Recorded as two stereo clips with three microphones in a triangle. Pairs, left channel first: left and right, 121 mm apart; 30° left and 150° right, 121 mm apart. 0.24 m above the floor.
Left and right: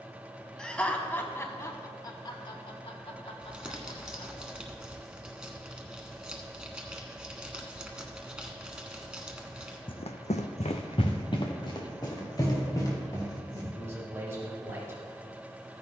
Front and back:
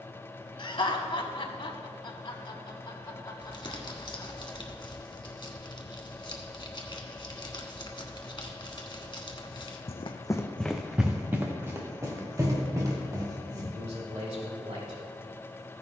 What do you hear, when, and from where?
0.6 s laughter: 10° left, 1.5 m; by 4.3 s 85° left, 2 m
3.4 s crumpling: 10° right, 1.5 m
9.9 s running footsteps: 50° left, 0.9 m; by 13.6 s 150° left, 5 m
13.7 s a man speaking: 155° right, 3.5 m